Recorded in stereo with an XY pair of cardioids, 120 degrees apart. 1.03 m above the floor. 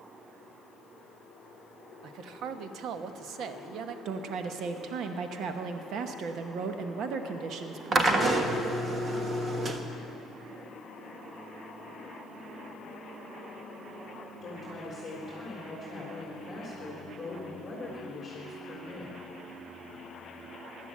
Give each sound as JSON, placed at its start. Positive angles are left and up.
{"t": 2.0, "sound": "a man speaking", "azimuth_deg": -70, "distance_m": 1.0}
{"t": 4.0, "sound": "a woman speaking", "azimuth_deg": -65, "distance_m": 1.0}
{"t": 7.9, "sound": "a drill", "azimuth_deg": -35, "distance_m": 1.4}
{"t": 14.4, "sound": "a woman speaking", "azimuth_deg": 20, "distance_m": 3.5}